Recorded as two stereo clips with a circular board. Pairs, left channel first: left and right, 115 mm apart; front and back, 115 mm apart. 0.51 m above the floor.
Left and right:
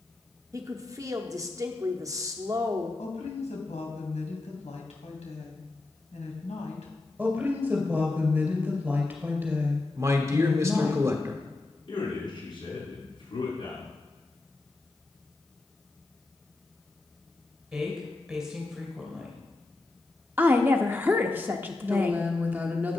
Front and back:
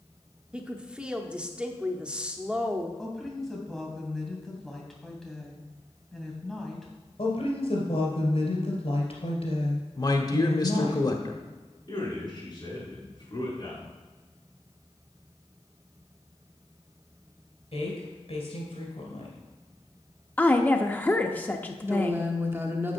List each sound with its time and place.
0.5 s a woman speaking: 110° right, 0.9 m
3.0 s a woman speaking: 85° left, 2.5 m
7.2 s a woman speaking: 15° right, 3 m
9.9 s a man speaking: 35° right, 1.2 m
11.9 s a man speaking: 50° left, 4.5 m
17.7 s a woman speaking: 5° right, 3 m
20.4 s a woman speaking: 45° right, 0.6 m
21.9 s a woman speaking: 145° right, 1.3 m